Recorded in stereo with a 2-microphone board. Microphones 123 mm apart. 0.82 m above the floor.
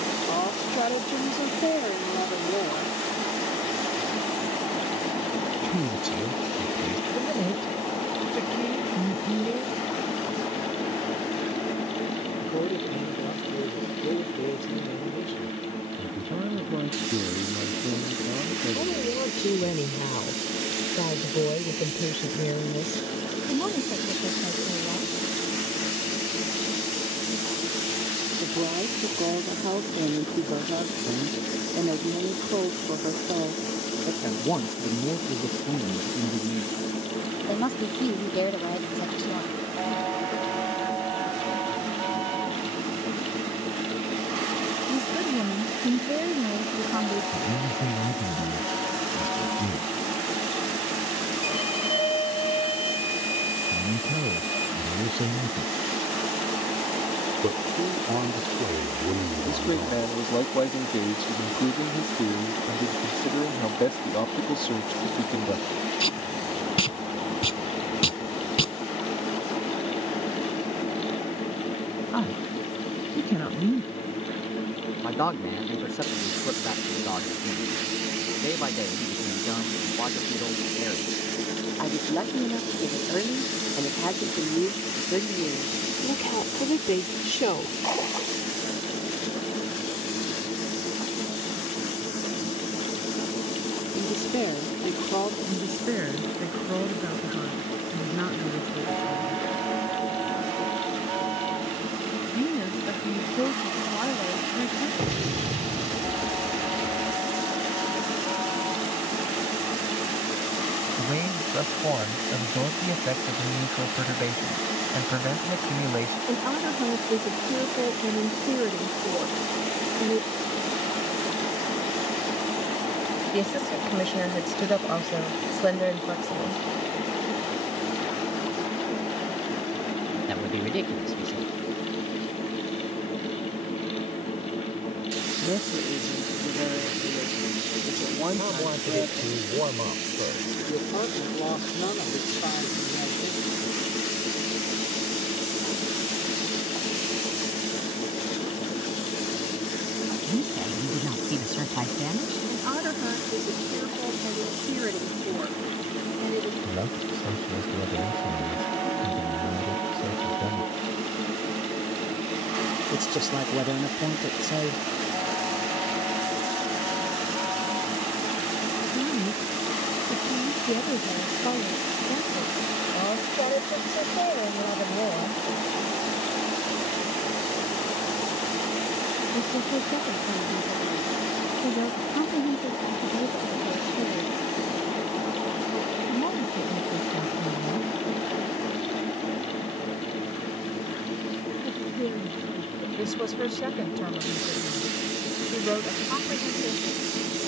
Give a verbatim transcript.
All stratagems are fair in love and war. twenty rupees per minute. Fifteen minutes. Recorded in Gospel is a full authority and ammunition. At the time of my story, my friend Tom said... I don't want to anyhow, sighed the boy with impatient weariness. Good morning, Secretary Secretary. The bride took all the house linen to her husband and as many clothes for herself. But at once the north was aflame with indignation. There must be few who dare to ride in such a storm. This good woman seemed very nice to accommodate anything I can do. Only tell her, and I will say nothing. But two armed slaves waited on This great man was likewise engaged in improving his theory and in considering how best the optical search could be conducted. Hi. You cannot mean it. My dog man imperceptibly slipped back to the dog again. Day by day he became dumb, quadrupedal, airy. I was lucky enough to get it early, and it hasn't been used for thirty years. Look out for the big show. In despair, they crawled. In despair, they crawled about the hut and did not notice where they started. Venus, at the approach of twilight, returned. The waves thus formed absorb the effects of the neutral perturbation and prevent an accumulation. An otter hunt is a cheerful and inspiriting sport, and it... The assistant commissioner had stood up also, slender and flexible. That would be ridiculous, he said. This isn't very realistic. It's a one-time Mom wanted it to warm up first. The apartment lost none of its size and magnificence. You say you did not see the surprise damage? An otter hunt is a cheerful and inspiriting sport, and it is... Enough socialist revolutionaries have been united so to done it. It's just like whether an appointed, say... The others are as follows. All stratagems are fair in love and war. This was her second time interview. She wrote comprehensive affidavits of her experience. Good morning, Secretary Secretary. This was her second term of imprisonment. She wrote a comprehensive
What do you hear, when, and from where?
0.3 s a woman speaking: 65° left (ahead or behind)
5.6 s a man speaking: 5° right (ahead or behind)
7.1 s a woman speaking: 5° left (ahead or behind)
12.4 s a man speaking: 75° left (ahead or behind)
16.0 s a man speaking: 50° right (ahead or behind)
18.7 s a woman speaking: 75° left (ahead or behind)
23.5 s a woman speaking: 10° left (ahead or behind)
28.4 s a woman speaking: 70° right (ahead or behind)
34.2 s a man speaking: 25° left (ahead or behind)
37.4 s a woman speaking: 45° left (ahead or behind)
44.9 s a woman speaking: 25° right (ahead or behind)
47.3 s a man speaking: 80° left
51.4 s a violin: 55° left (ahead or behind)
53.7 s a man speaking: 55° right (ahead or behind)
57.4 s a man speaking: 65° right (ahead or behind)
59.5 s a man speaking: 45° left (ahead or behind)
66.0 s tape being pulled: 50° left (ahead or behind)
72.1 s a woman speaking: 20° left (ahead or behind)
75.0 s a man speaking: 25° left (ahead or behind)
81.8 s a woman speaking: 20° left (ahead or behind)
86.0 s a woman speaking: 70° left (ahead or behind)
87.8 s a splash: 30° left (ahead or behind)
93.9 s a woman speaking: 55° left (ahead or behind)
95.5 s a woman speaking: 20° right (ahead or behind)
102.3 s a woman speaking: 20° left (ahead or behind)
105.0 s an explosion: 70° right (ahead or behind)
111.0 s a man speaking: 20° right (ahead or behind)
116.3 s a woman speaking: 25° right (ahead or behind)
123.3 s a woman speaking: 5° right (ahead or behind)
130.3 s a man speaking: centre (ahead or behind)
135.4 s a woman speaking: 35° right (ahead or behind)
138.4 s a man speaking: 80° right
140.7 s a woman speaking: 70° left (ahead or behind)
150.3 s a woman speaking: 10° right (ahead or behind)
152.5 s a woman speaking: 25° right (ahead or behind)
156.7 s a man speaking: 45° right (ahead or behind)
162.9 s a man speaking: 35° right (ahead or behind)
168.9 s a woman speaking: 15° right (ahead or behind)
170.7 s a woman speaking: 50° left (ahead or behind)
172.9 s a woman speaking: 65° left (ahead or behind)
179.3 s a woman speaking: 65° left (ahead or behind)
186.1 s a woman speaking: 65° left (ahead or behind)
191.6 s a woman speaking: 45° left (ahead or behind)
193.0 s a woman speaking: centre (ahead or behind)